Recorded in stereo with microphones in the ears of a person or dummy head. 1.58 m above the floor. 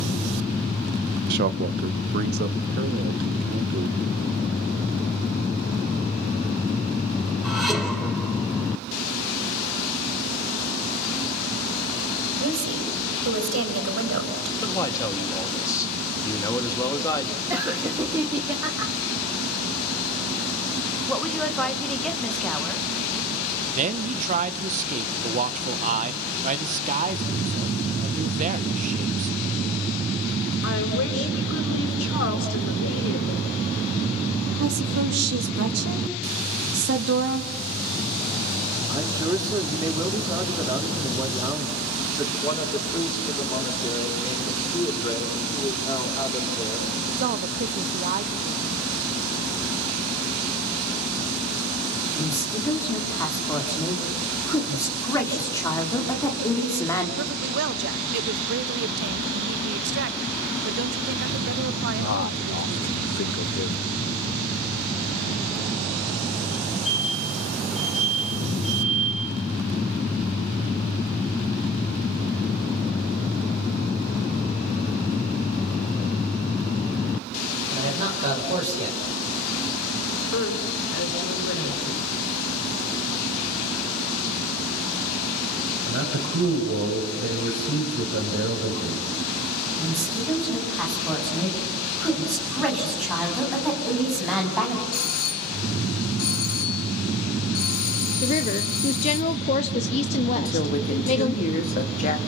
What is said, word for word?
Shopwalker brings up a parallel to the angle. Lucy, who was standing in the window. But why tell you all this? You know it as well as I do. Yeah. What would you advise me to get, Miss Gower? Then he tried to escape the watchful eye by disguising himself under various shapes. I wish we could leave Charleston immediately. I suppose she's wretched, said Dora. I'm sure, sir, you may well be proud of the mountain in White Lounge, that one of the priests of the monastery named the Theodore, who is now abbot there. It's all the Christmas eye. Instigate your passports, me. Goodness gracious, child, don't let that hideous man... Perfectly well, Jack. It was bravely obtained and immediately extracted. But don't you think I could better apply it all? Ah, think of him. I have not got a horse yet. Mm. Not the crew, boy, they were seized with unbearable. Instigate your passports, Nick. Goodness gracious, child, don't let that hideous man back. The river, whose general course was east and west, made a years of Jack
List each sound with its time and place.
1.3 s a man speaking: 50° right (ahead or behind), 1.0 m; by 4.0 s 55° right (ahead or behind), 3 m
7.4 s dishes clattering: 5° left (ahead or behind), 4.5 m
12.4 s a woman speaking: 85° right, 6.5 m
14.6 s a man speaking: 25° left (ahead or behind), 2.5 m
17.5 s laughter: 10° right (ahead or behind), 1.8 m
21.1 s a woman speaking: 5° right (ahead or behind), 1.8 m
23.7 s a man speaking: 35° right (ahead or behind), 1.0 m
30.6 s a woman speaking: 85° left, 7 m
34.6 s a woman speaking: 65° right (ahead or behind), 2.5 m
38.9 s a man speaking: 15° right (ahead or behind), 3.5 m
42.4 s a man speaking: 35° left (ahead or behind), 4.5 m
47.1 s a woman speaking: 50° right (ahead or behind), 0.8 m
52.1 s a woman speaking: 10° left (ahead or behind), 4 m
57.2 s a woman speaking: 60° right (ahead or behind), 0.9 m
62.0 s a man speaking: 50° left (ahead or behind), 0.5 m
66.5 s a fire alarm: 30° left (ahead or behind), 8 m
77.7 s a man speaking: 45° right (ahead or behind), 7.5 m
80.3 s a woman speaking: 85° left, 6 m
85.9 s a man speaking: 60° right (ahead or behind), 7 m
89.8 s a woman speaking: 10° right (ahead or behind), 10 m
94.9 s a doorbell: 55° left (ahead or behind), 3 m
98.2 s a woman speaking: 45° left (ahead or behind), 0.7 m
100.3 s a woman speaking: 35° left (ahead or behind), 2.5 m